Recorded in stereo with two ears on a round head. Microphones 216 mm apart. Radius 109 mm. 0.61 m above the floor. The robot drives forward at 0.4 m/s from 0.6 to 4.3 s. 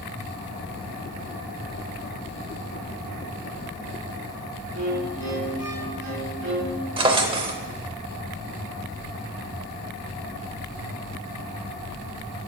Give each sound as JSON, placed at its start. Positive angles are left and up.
{"t": 4.7, "sound": "a violin", "side_deg": -65, "distance_m": 3.0}
{"t": 7.0, "sound": "a drawer", "side_deg": -20, "distance_m": 0.7}